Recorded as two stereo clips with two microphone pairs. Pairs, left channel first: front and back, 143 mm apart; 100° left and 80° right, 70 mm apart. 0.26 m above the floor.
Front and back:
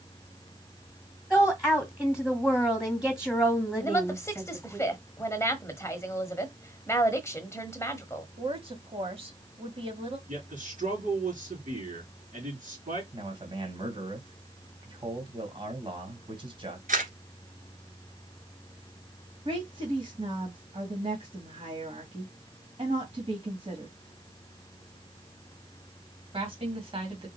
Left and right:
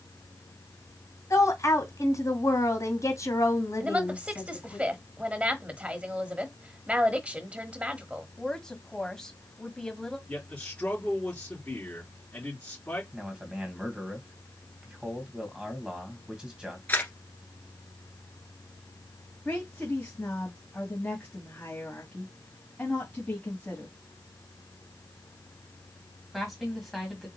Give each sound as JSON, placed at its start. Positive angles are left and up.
{"t": 1.3, "sound": "a woman speaking", "azimuth_deg": 95, "distance_m": 2.5}
{"t": 3.8, "sound": "a woman speaking", "azimuth_deg": -40, "distance_m": 1.0}
{"t": 8.4, "sound": "a woman speaking", "azimuth_deg": 180, "distance_m": 1.1}
{"t": 10.3, "sound": "a man speaking", "azimuth_deg": 170, "distance_m": 3.0}
{"t": 13.1, "sound": "a man speaking", "azimuth_deg": -150, "distance_m": 1.7}
{"t": 16.9, "sound": "a camera shutter", "azimuth_deg": 165, "distance_m": 1.7}
{"t": 19.4, "sound": "a woman speaking", "azimuth_deg": 160, "distance_m": 2.0}
{"t": 26.3, "sound": "a woman speaking", "azimuth_deg": -165, "distance_m": 1.8}